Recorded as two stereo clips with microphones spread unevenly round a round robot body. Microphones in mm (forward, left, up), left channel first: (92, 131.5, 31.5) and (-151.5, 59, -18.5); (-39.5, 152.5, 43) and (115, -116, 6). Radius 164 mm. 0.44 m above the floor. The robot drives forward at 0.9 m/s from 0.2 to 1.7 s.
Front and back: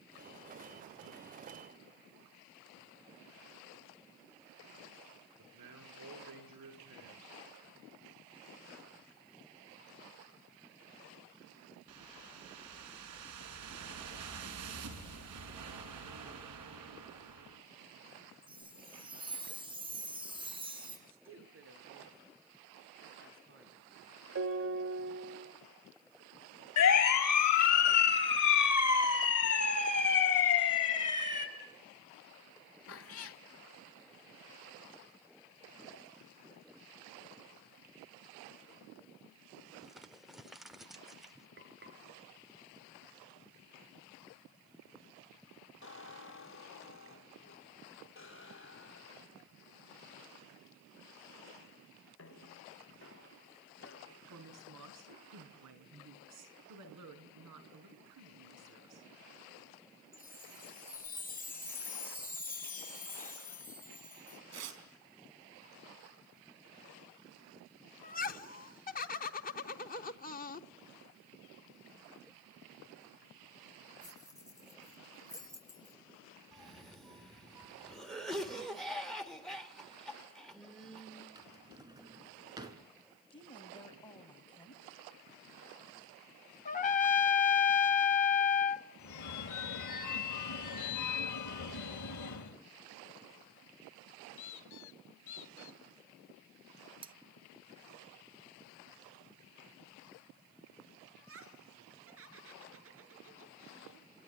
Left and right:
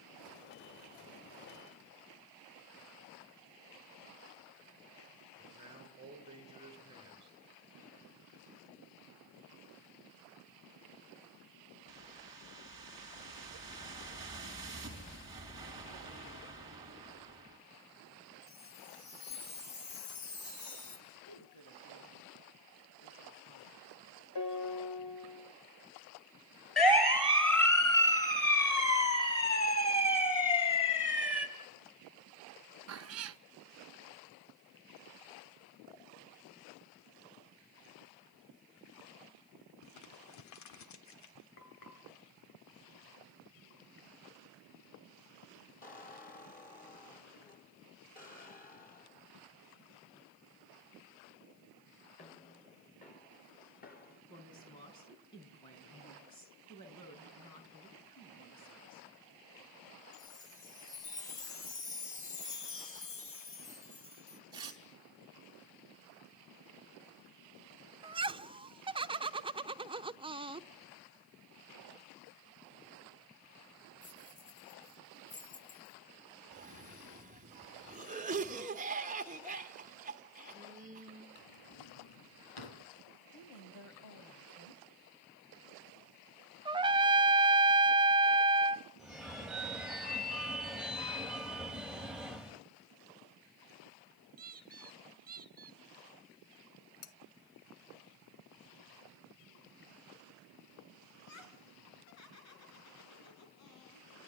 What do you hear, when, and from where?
5.4 s a man speaking: 135° right, 8 m
11.9 s a whoosh: 140° right, 4.5 m
18.4 s a chime: 125° left, 6 m
21.1 s a woman speaking: 160° left, 6 m
24.4 s a piano: 160° left, 2.5 m
26.8 s a siren: 30° left, 2.5 m; by 31.4 s 50° left, 5.5 m
32.9 s a cat meowing: 15° right, 0.7 m
35.9 s a pop: 120° right, 7 m
39.8 s crumpling: 120° left, 1.1 m
41.6 s frying: 150° left, 8.5 m
45.8 s a squeak: 55° left, 6.5 m
52.2 s footsteps: 50° left, 7.5 m; by 54.2 s 60° left, 8 m
54.3 s a woman speaking: 160° right, 5.5 m
60.1 s a chime: 75° left, 4.5 m
64.5 s tearing paper: 135° right, 4 m
68.0 s laughter: 25° right, 0.7 m
74.0 s keys jangling: 95° left, 7 m
76.5 s a cough: 90° right, 1.6 m
81.3 s a drawer: 120° left, 3.5 m
83.3 s a woman speaking: 90° left, 3 m
86.7 s a trumpet: 30° right, 0.7 m
89.0 s a phone ringing: 25° left, 1.5 m
94.4 s a squeak: 5° left, 1.2 m
97.0 s cutlery clinking: 145° left, 0.6 m
101.1 s laughter: 165° left, 6 m